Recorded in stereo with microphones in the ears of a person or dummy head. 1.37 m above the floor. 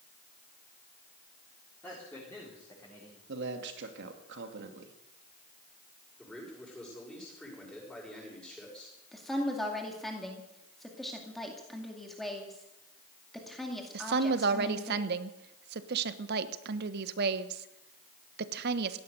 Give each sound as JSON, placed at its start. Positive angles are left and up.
{"t": 1.8, "sound": "a man speaking", "side_deg": 20, "distance_m": 4.0}
{"t": 3.3, "sound": "a man speaking", "side_deg": -75, "distance_m": 2.5}
{"t": 6.2, "sound": "a man speaking", "side_deg": 15, "distance_m": 6.0}
{"t": 9.1, "sound": "a woman speaking", "side_deg": -5, "distance_m": 2.5}
{"t": 13.9, "sound": "a woman speaking", "side_deg": -70, "distance_m": 1.2}